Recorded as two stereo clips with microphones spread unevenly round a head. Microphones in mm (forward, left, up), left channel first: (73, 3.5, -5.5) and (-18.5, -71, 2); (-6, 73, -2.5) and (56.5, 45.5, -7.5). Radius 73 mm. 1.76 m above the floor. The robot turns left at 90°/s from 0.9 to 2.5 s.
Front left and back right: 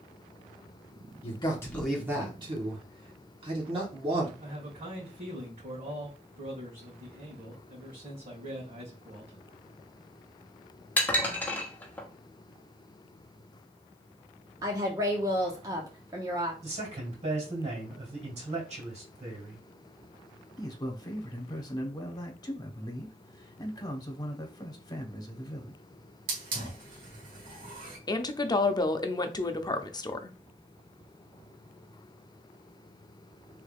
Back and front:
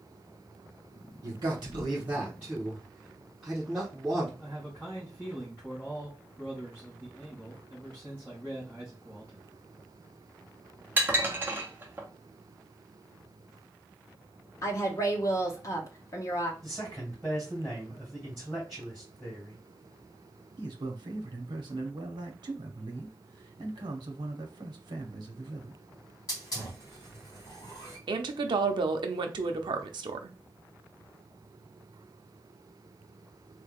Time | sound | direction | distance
1.2 | a man speaking | 5° left | 1.2 m
4.4 | a man speaking | 120° right | 1.9 m
11.0 | dishes clattering | 25° right | 0.9 m
14.6 | a woman speaking | 165° left | 1.0 m
16.6 | a man speaking | 120° right | 2.5 m
20.6 | a man speaking | 20° right | 1.1 m
26.3 | a hiss | 145° right | 1.4 m
28.1 | a woman speaking | 20° right | 0.7 m